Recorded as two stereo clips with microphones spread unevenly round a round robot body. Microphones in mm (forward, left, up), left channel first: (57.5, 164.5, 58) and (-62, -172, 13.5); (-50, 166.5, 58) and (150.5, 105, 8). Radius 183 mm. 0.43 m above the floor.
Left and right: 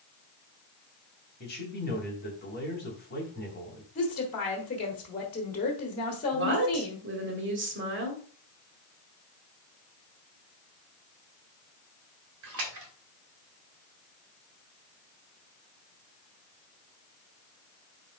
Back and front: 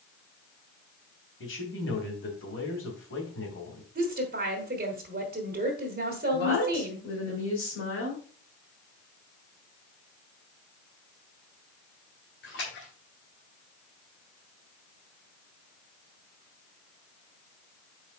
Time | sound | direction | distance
1.4 | a man speaking | 135° left | 2.5 m
4.0 | a woman speaking | 5° left | 1.8 m
6.3 | a woman speaking | 160° right | 2.5 m
12.4 | a splash | 150° right | 2.5 m